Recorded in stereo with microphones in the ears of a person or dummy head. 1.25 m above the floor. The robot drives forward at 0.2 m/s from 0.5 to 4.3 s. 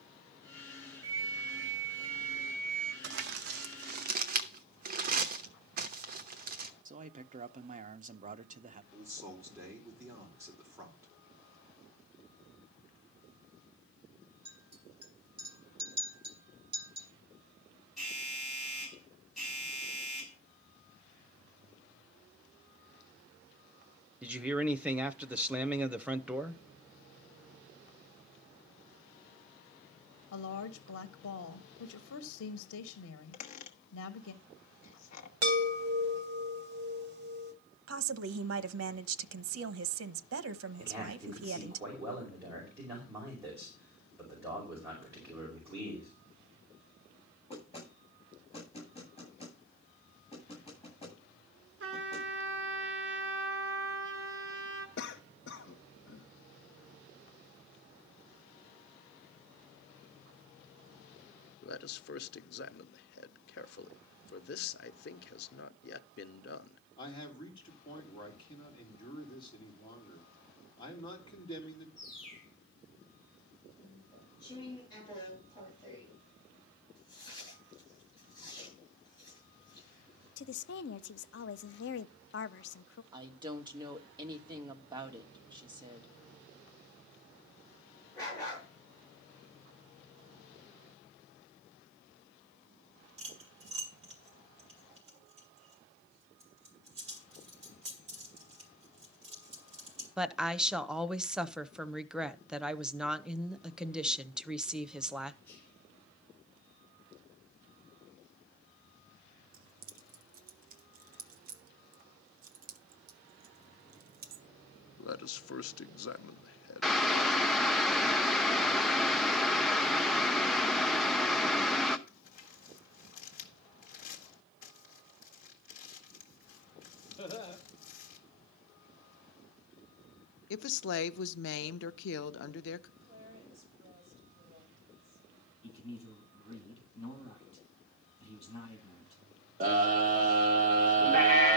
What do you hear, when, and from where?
1.0 s a flute: 65° right (ahead or behind), 0.7 m; by 2.9 s 50° right (ahead or behind), 0.8 m
3.0 s crumpling: 60° right (ahead or behind), 0.8 m; by 6.7 s 50° right (ahead or behind), 0.9 m
6.8 s a man speaking: 40° right (ahead or behind), 0.8 m
8.9 s a man speaking: 15° right (ahead or behind), 4 m
14.4 s a clink: 30° right (ahead or behind), 1.7 m
18.0 s an alarm: centre (ahead or behind), 6 m
24.2 s a man speaking: 5° right (ahead or behind), 0.5 m
30.3 s a woman speaking: 85° left, 1.2 m
33.3 s a squeak: 40° left (ahead or behind), 1.1 m
35.4 s a chime: 55° right (ahead or behind), 2.5 m
37.9 s a woman speaking: 80° right, 1.0 m
40.8 s a man speaking: 15° right (ahead or behind), 5.5 m
47.5 s knocking: 30° left (ahead or behind), 8.5 m
51.8 s a trumpet: 70° right (ahead or behind), 2 m
55.0 s a cough: 50° left (ahead or behind), 0.9 m
61.6 s a man speaking: 60° left (ahead or behind), 0.9 m
67.0 s a man speaking: 25° left (ahead or behind), 3 m
72.0 s a bird: 5° right (ahead or behind), 3.5 m
73.8 s chewing: 20° left (ahead or behind), 9.5 m
80.4 s a woman speaking: 60° left (ahead or behind), 0.7 m
83.1 s a woman speaking: 25° right (ahead or behind), 1.6 m
88.2 s a dog barking: 15° left (ahead or behind), 7.5 m
93.2 s cutlery clinking: 30° right (ahead or behind), 4.5 m
100.2 s a woman speaking: centre (ahead or behind), 0.6 m
105.4 s whispering: 10° left (ahead or behind), 1.9 m
109.5 s keys jangling: 50° right (ahead or behind), 0.8 m
115.0 s a man speaking: 75° left (ahead or behind), 0.8 m
116.8 s boiling: centre (ahead or behind), 0.8 m
122.1 s crumpling: 45° left (ahead or behind), 1.7 m
127.2 s laughter: 25° left (ahead or behind), 2 m
130.5 s a woman speaking: 75° left (ahead or behind), 0.6 m
133.0 s a woman speaking: 30° right (ahead or behind), 4.5 m
135.6 s a man speaking: 30° left (ahead or behind), 10 m
139.6 s a scream: 45° right (ahead or behind), 3 m